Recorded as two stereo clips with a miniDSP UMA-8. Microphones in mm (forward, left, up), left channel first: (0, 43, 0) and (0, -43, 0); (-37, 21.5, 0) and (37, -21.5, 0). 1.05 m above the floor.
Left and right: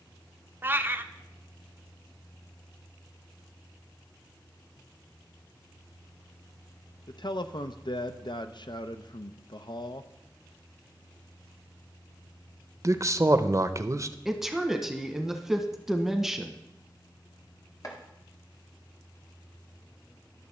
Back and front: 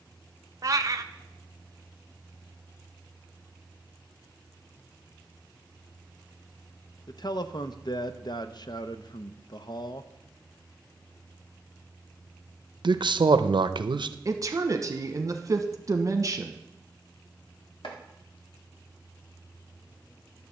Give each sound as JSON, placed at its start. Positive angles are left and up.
{"t": 0.6, "sound": "a cat meowing", "azimuth_deg": -40, "distance_m": 0.5}
{"t": 7.1, "sound": "a man speaking", "azimuth_deg": 115, "distance_m": 0.5}
{"t": 12.8, "sound": "a man speaking", "azimuth_deg": -40, "distance_m": 0.6}
{"t": 14.2, "sound": "a woman speaking", "azimuth_deg": -5, "distance_m": 0.9}
{"t": 17.8, "sound": "chopping", "azimuth_deg": 140, "distance_m": 1.6}